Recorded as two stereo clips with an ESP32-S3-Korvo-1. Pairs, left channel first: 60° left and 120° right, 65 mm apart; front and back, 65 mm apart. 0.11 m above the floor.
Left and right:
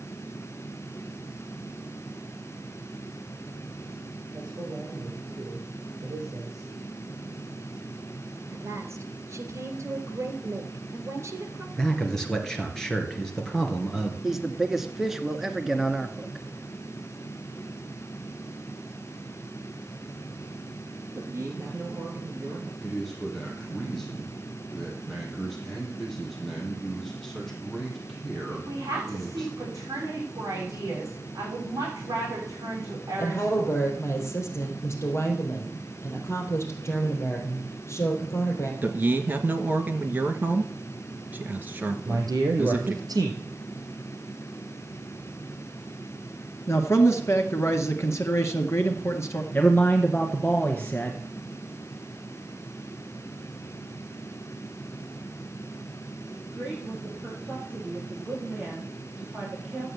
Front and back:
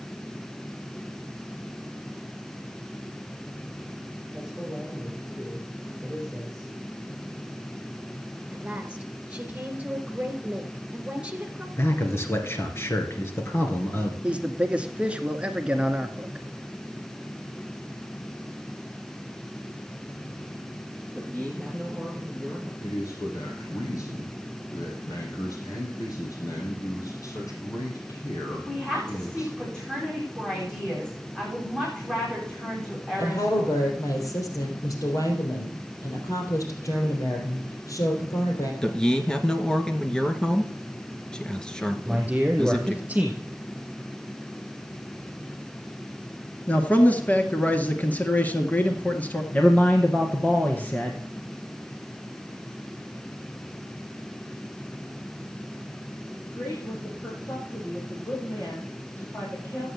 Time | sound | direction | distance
4.3 | a man speaking | 85° right | 6.5 m
8.5 | a woman speaking | 115° right | 2 m
11.8 | a man speaking | 15° right | 2 m
14.2 | a man speaking | 160° left | 1.1 m
21.1 | a man speaking | 75° right | 2.5 m
22.8 | a man speaking | 30° right | 4.5 m
28.5 | a woman speaking | 80° right | 9.5 m
33.2 | a woman speaking | 20° left | 3 m
38.8 | a man speaking | 75° right | 1.4 m
42.0 | a man speaking | 110° right | 3.5 m
46.7 | a man speaking | 55° left | 1.7 m
49.5 | a man speaking | 25° left | 1.7 m
56.5 | a woman speaking | 50° right | 3 m